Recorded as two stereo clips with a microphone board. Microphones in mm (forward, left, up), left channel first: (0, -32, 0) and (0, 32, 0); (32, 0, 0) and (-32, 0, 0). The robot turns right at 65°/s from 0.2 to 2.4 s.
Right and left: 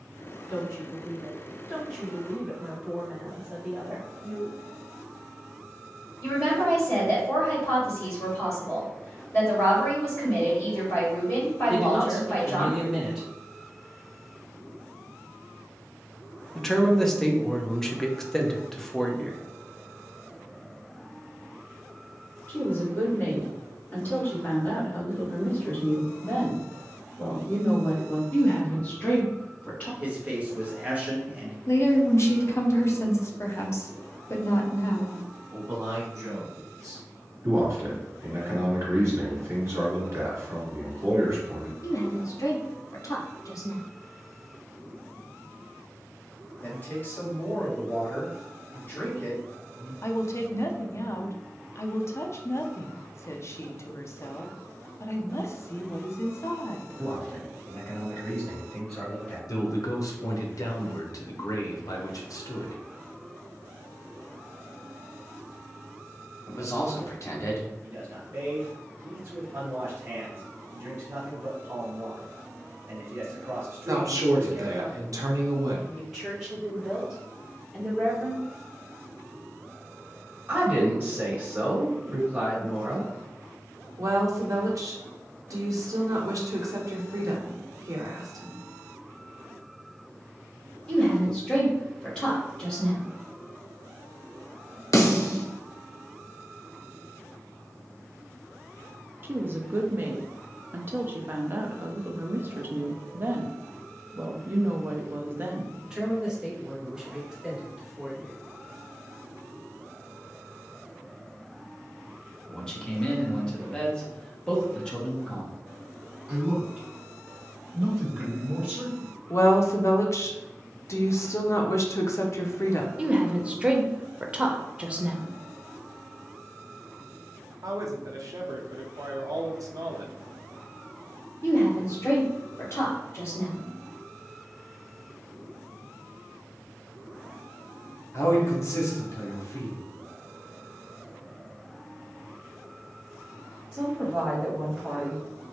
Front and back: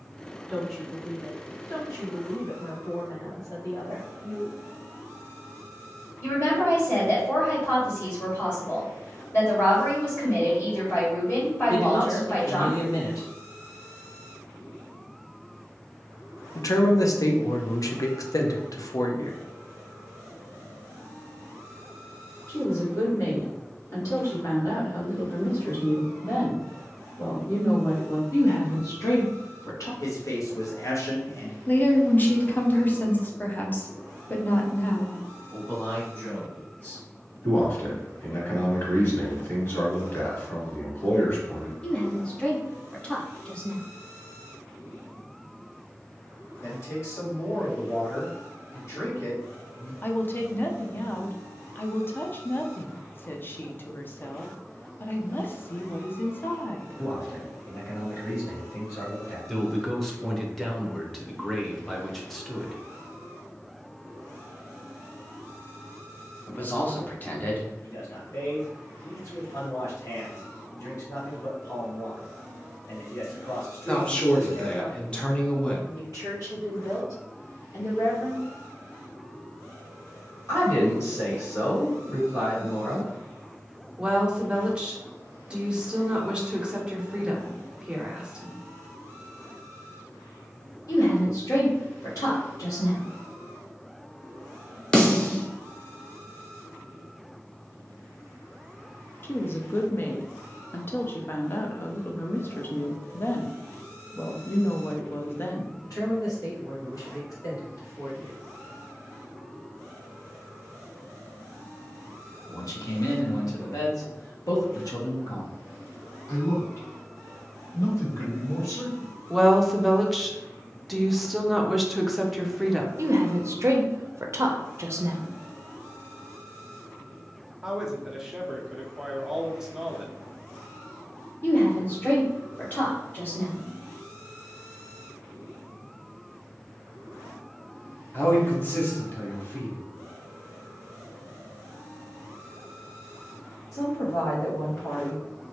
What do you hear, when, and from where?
0.5 s a woman speaking: 105° right, 1.7 m; by 4.5 s 20° left, 1.7 m
6.2 s a woman speaking: 50° right, 1.8 m
11.7 s a man speaking: 5° left, 1.3 m
16.6 s a man speaking: 5° right, 0.5 m
22.5 s a woman speaking: 30° right, 1.9 m
28.3 s a woman speaking: 25° right, 1.5 m
30.0 s a man speaking: 25° left, 1.0 m
31.7 s a woman speaking: 55° right, 0.6 m
35.5 s a man speaking: 55° left, 1.5 m
37.4 s a man speaking: 50° left, 1.6 m
41.8 s a woman speaking: 70° right, 0.9 m
46.6 s a man speaking: 35° right, 1.7 m
50.0 s a woman speaking: 55° right, 0.5 m
57.0 s a man speaking: 10° right, 1.9 m
59.5 s a man speaking: 85° right, 0.8 m
66.5 s a man speaking: 60° right, 0.9 m
67.8 s a man speaking: 40° left, 1.1 m
73.9 s a man speaking: 75° left, 0.8 m
75.9 s a woman speaking: straight ahead, 1.6 m
80.5 s a woman speaking: 30° left, 1.7 m
84.0 s a woman speaking: 110° left, 0.8 m
90.9 s a woman speaking: 10° right, 1.8 m
94.9 s a snare drum: 70° right, 0.7 m
99.2 s a woman speaking: 45° left, 0.6 m
105.8 s a man speaking: 10° left, 1.3 m
112.5 s a man speaking: 15° right, 1.0 m
116.3 s a man speaking: 25° left, 1.5 m
119.3 s a woman speaking: 90° right, 0.5 m
123.0 s a woman speaking: 160° left, 0.5 m
127.6 s a man speaking: 100° left, 0.6 m
131.4 s a woman speaking: 50° right, 1.5 m
138.1 s a man speaking: 55° right, 1.0 m
143.7 s a woman speaking: 15° left, 0.9 m